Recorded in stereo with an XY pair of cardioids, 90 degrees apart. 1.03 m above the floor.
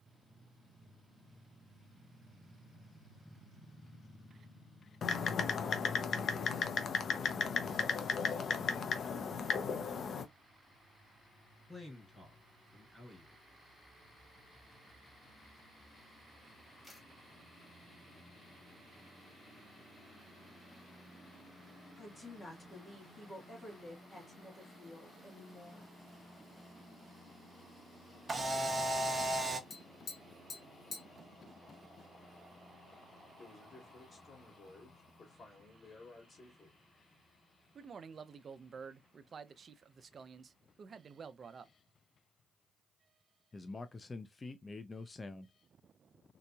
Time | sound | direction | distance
5.0 | typing on a keyboard | 60° left | 0.6 m
11.7 | a man speaking | 5° left | 3 m
16.8 | a camera shutter | 20° left | 2.5 m
22.0 | a woman speaking | 30° left | 1.8 m
28.3 | a camera shutter | 30° right | 0.9 m
29.7 | tapping | 55° left | 2 m
33.4 | a man speaking | 45° left | 2.5 m
37.8 | a man speaking | 50° right | 0.6 m
43.5 | a man speaking | 30° left | 0.5 m